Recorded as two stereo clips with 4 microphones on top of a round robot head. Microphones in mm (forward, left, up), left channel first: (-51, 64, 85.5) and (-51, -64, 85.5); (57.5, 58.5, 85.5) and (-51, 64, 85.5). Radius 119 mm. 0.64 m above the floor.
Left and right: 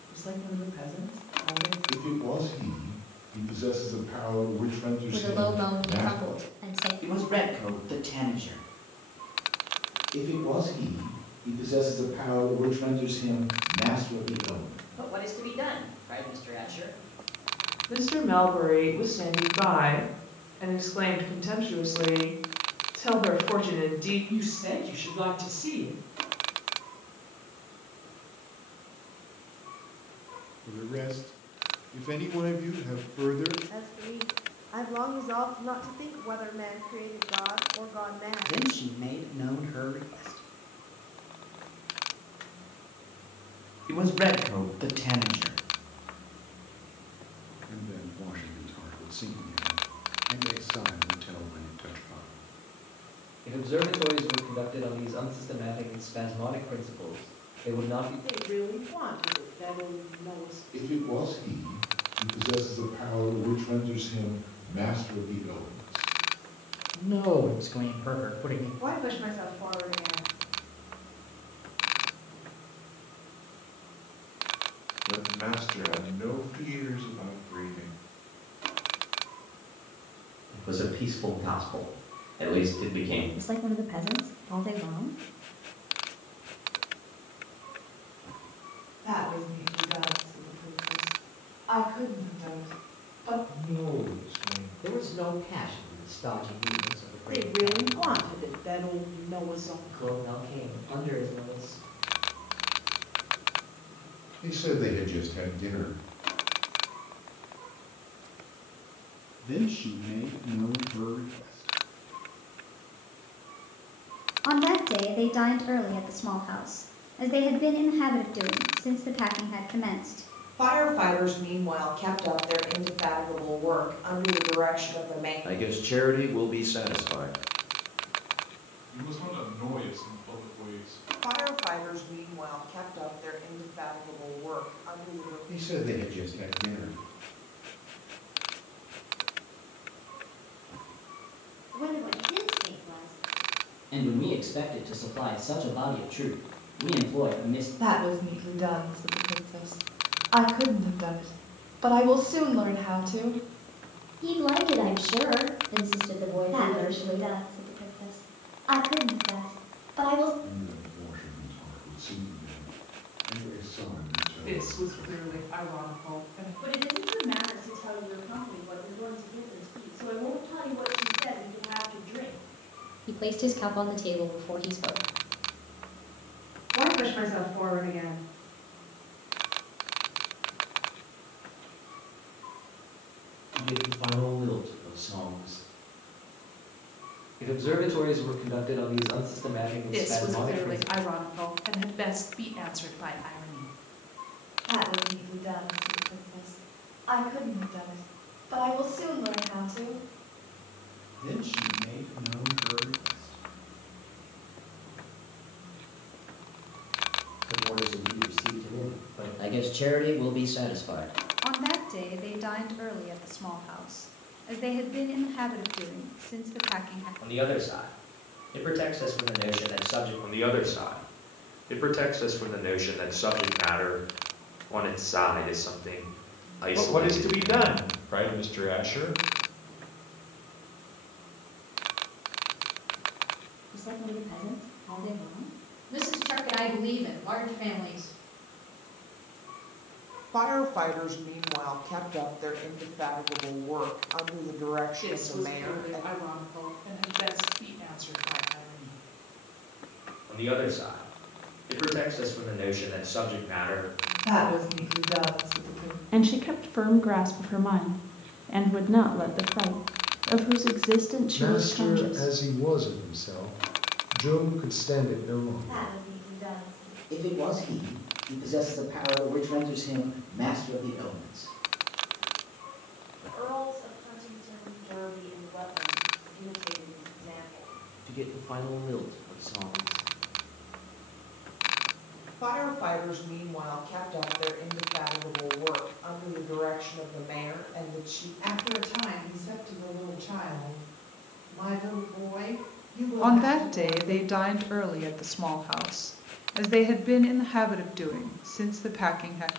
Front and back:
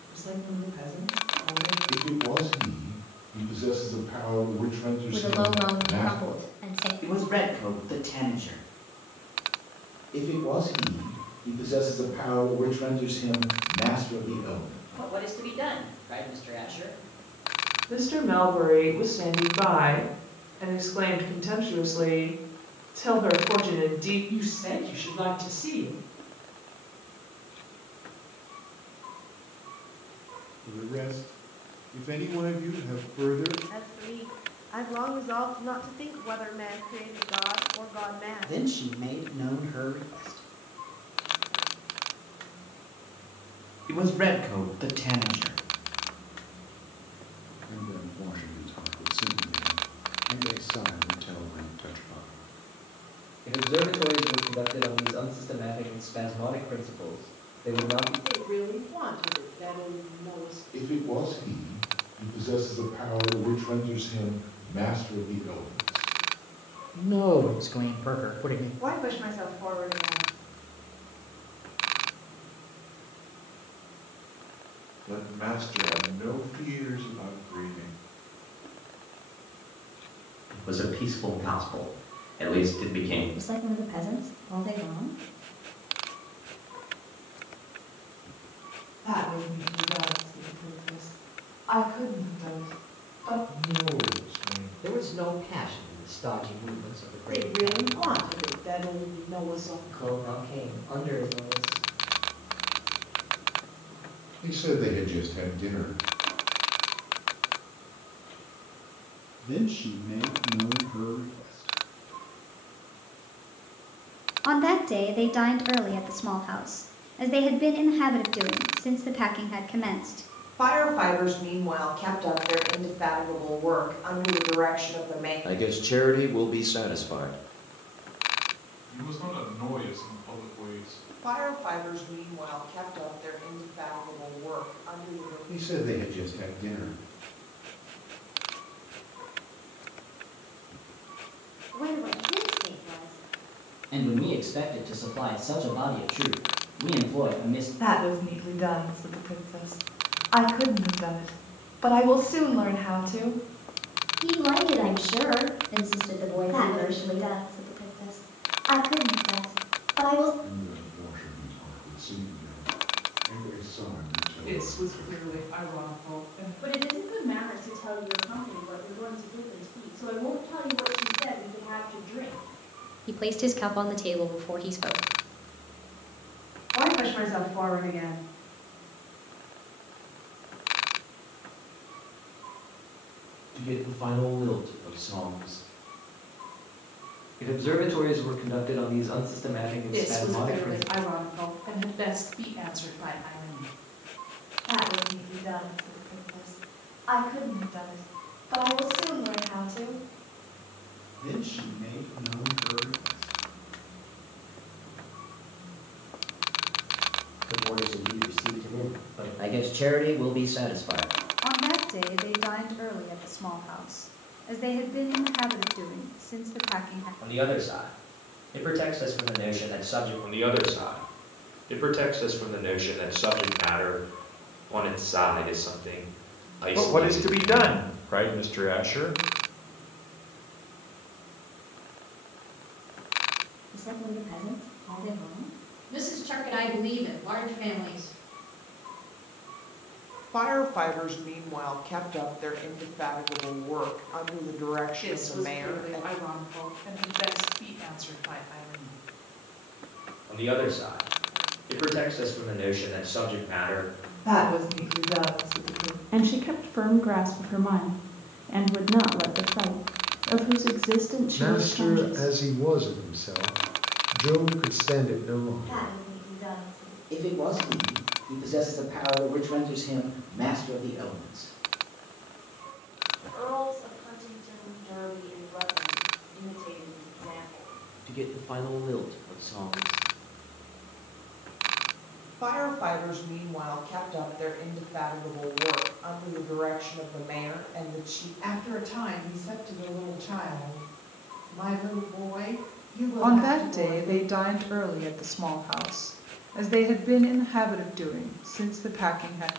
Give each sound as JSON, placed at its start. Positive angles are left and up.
{"t": 0.1, "sound": "a woman speaking", "azimuth_deg": 165, "distance_m": 1.0}
{"t": 1.9, "sound": "a man speaking", "azimuth_deg": -160, "distance_m": 1.6}
{"t": 5.1, "sound": "a woman speaking", "azimuth_deg": -60, "distance_m": 0.7}
{"t": 7.0, "sound": "a man speaking", "azimuth_deg": -60, "distance_m": 1.0}
{"t": 10.1, "sound": "a man speaking", "azimuth_deg": -75, "distance_m": 1.3}
{"t": 15.0, "sound": "a man speaking", "azimuth_deg": -155, "distance_m": 1.2}
{"t": 17.9, "sound": "a woman speaking", "azimuth_deg": 145, "distance_m": 1.0}
{"t": 24.3, "sound": "a woman speaking", "azimuth_deg": -105, "distance_m": 1.3}
{"t": 30.7, "sound": "a man speaking", "azimuth_deg": 175, "distance_m": 0.7}
{"t": 33.7, "sound": "a woman speaking", "azimuth_deg": -70, "distance_m": 0.5}
{"t": 38.5, "sound": "a man speaking", "azimuth_deg": 145, "distance_m": 0.7}
{"t": 43.9, "sound": "a man speaking", "azimuth_deg": -140, "distance_m": 0.7}
{"t": 47.7, "sound": "a man speaking", "azimuth_deg": 10, "distance_m": 0.6}
{"t": 53.5, "sound": "a man speaking", "azimuth_deg": -95, "distance_m": 1.7}
{"t": 58.2, "sound": "a woman speaking", "azimuth_deg": 150, "distance_m": 0.8}
{"t": 60.7, "sound": "a man speaking", "azimuth_deg": -70, "distance_m": 1.5}
{"t": 67.0, "sound": "a man speaking", "azimuth_deg": 35, "distance_m": 0.6}
{"t": 68.8, "sound": "a woman speaking", "azimuth_deg": -125, "distance_m": 1.0}
{"t": 75.1, "sound": "a man speaking", "azimuth_deg": 180, "distance_m": 1.3}
{"t": 80.5, "sound": "a man speaking", "azimuth_deg": -80, "distance_m": 1.0}
{"t": 83.4, "sound": "a woman speaking", "azimuth_deg": -150, "distance_m": 0.6}
{"t": 89.0, "sound": "a woman speaking", "azimuth_deg": -70, "distance_m": 2.0}
{"t": 93.5, "sound": "a man speaking", "azimuth_deg": -150, "distance_m": 1.7}
{"t": 94.8, "sound": "a man speaking", "azimuth_deg": 135, "distance_m": 0.8}
{"t": 97.3, "sound": "a woman speaking", "azimuth_deg": -145, "distance_m": 0.6}
{"t": 99.9, "sound": "a man speaking", "azimuth_deg": -80, "distance_m": 1.7}
{"t": 104.4, "sound": "a man speaking", "azimuth_deg": 145, "distance_m": 1.2}
{"t": 109.4, "sound": "a man speaking", "azimuth_deg": 165, "distance_m": 1.6}
{"t": 114.5, "sound": "a woman speaking", "azimuth_deg": 90, "distance_m": 0.5}
{"t": 120.6, "sound": "a woman speaking", "azimuth_deg": -105, "distance_m": 1.3}
{"t": 125.5, "sound": "a man speaking", "azimuth_deg": 25, "distance_m": 0.6}
{"t": 128.9, "sound": "a man speaking", "azimuth_deg": -85, "distance_m": 2.0}
{"t": 131.2, "sound": "a woman speaking", "azimuth_deg": -155, "distance_m": 1.0}
{"t": 135.5, "sound": "a man speaking", "azimuth_deg": -70, "distance_m": 1.9}
{"t": 141.7, "sound": "a woman speaking", "azimuth_deg": -80, "distance_m": 1.3}
{"t": 143.9, "sound": "a man speaking", "azimuth_deg": 130, "distance_m": 1.0}
{"t": 147.8, "sound": "a woman speaking", "azimuth_deg": -65, "distance_m": 0.6}
{"t": 154.2, "sound": "a woman speaking", "azimuth_deg": -85, "distance_m": 1.2}
{"t": 156.5, "sound": "a woman speaking", "azimuth_deg": -55, "distance_m": 0.8}
{"t": 160.4, "sound": "a man speaking", "azimuth_deg": -155, "distance_m": 1.5}
{"t": 164.4, "sound": "a woman speaking", "azimuth_deg": -165, "distance_m": 1.6}
{"t": 166.6, "sound": "a woman speaking", "azimuth_deg": -55, "distance_m": 1.2}
{"t": 173.1, "sound": "a woman speaking", "azimuth_deg": 90, "distance_m": 0.5}
{"t": 176.7, "sound": "a woman speaking", "azimuth_deg": -85, "distance_m": 2.0}
{"t": 183.6, "sound": "a man speaking", "azimuth_deg": -105, "distance_m": 1.5}
{"t": 187.4, "sound": "a man speaking", "azimuth_deg": 45, "distance_m": 1.2}
{"t": 189.9, "sound": "a woman speaking", "azimuth_deg": 180, "distance_m": 0.8}
{"t": 194.7, "sound": "a woman speaking", "azimuth_deg": -110, "distance_m": 1.7}
{"t": 201.2, "sound": "a man speaking", "azimuth_deg": -110, "distance_m": 1.3}
{"t": 207.5, "sound": "a man speaking", "azimuth_deg": 125, "distance_m": 1.1}
{"t": 209.4, "sound": "a man speaking", "azimuth_deg": 110, "distance_m": 0.7}
{"t": 211.4, "sound": "a woman speaking", "azimuth_deg": 10, "distance_m": 0.6}
{"t": 217.2, "sound": "a man speaking", "azimuth_deg": 130, "distance_m": 0.9}
{"t": 220.2, "sound": "a man speaking", "azimuth_deg": 155, "distance_m": 0.9}
{"t": 226.8, "sound": "a man speaking", "azimuth_deg": 50, "distance_m": 0.7}
{"t": 233.7, "sound": "a woman speaking", "azimuth_deg": 125, "distance_m": 1.4}
{"t": 235.9, "sound": "a woman speaking", "azimuth_deg": -145, "distance_m": 1.8}
{"t": 240.3, "sound": "a woman speaking", "azimuth_deg": -70, "distance_m": 0.5}
{"t": 245.0, "sound": "a woman speaking", "azimuth_deg": -100, "distance_m": 0.9}
{"t": 250.3, "sound": "a man speaking", "azimuth_deg": -155, "distance_m": 1.5}
{"t": 254.2, "sound": "a woman speaking", "azimuth_deg": -70, "distance_m": 2.0}
{"t": 256.1, "sound": "a woman speaking", "azimuth_deg": -160, "distance_m": 0.5}
{"t": 261.4, "sound": "a man speaking", "azimuth_deg": 110, "distance_m": 0.7}
{"t": 265.7, "sound": "a woman speaking", "azimuth_deg": -45, "distance_m": 1.4}
{"t": 267.1, "sound": "a man speaking", "azimuth_deg": -140, "distance_m": 1.6}
{"t": 273.2, "sound": "a woman speaking", "azimuth_deg": -95, "distance_m": 1.4}
{"t": 278.1, "sound": "a man speaking", "azimuth_deg": 50, "distance_m": 0.6}
{"t": 282.4, "sound": "a woman speaking", "azimuth_deg": 125, "distance_m": 0.9}
{"t": 288.4, "sound": "a woman speaking", "azimuth_deg": -90, "distance_m": 2.0}
{"t": 293.2, "sound": "a woman speaking", "azimuth_deg": 180, "distance_m": 0.5}